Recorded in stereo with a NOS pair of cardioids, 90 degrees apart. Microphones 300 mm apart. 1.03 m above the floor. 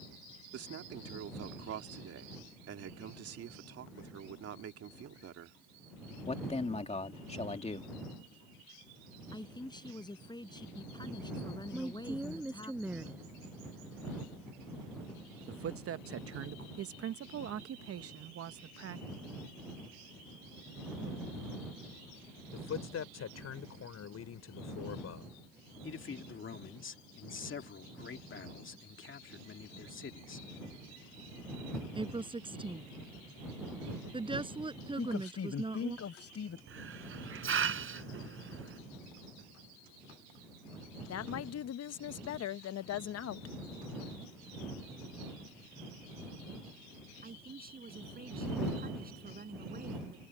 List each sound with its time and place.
0.5 s a man speaking: 55° right
6.3 s a man speaking: 20° left
9.3 s a man speaking: 15° left
11.7 s a woman speaking: 5° right
15.5 s a man speaking: 50° right
16.8 s a woman speaking: 55° right
22.5 s a man speaking: 60° left
25.8 s a man speaking: 40° left
31.9 s a woman speaking: 15° right
35.0 s a man speaking: 55° left
36.7 s a hiss: 45° right
41.1 s a woman speaking: 55° left
47.2 s a man speaking: 30° right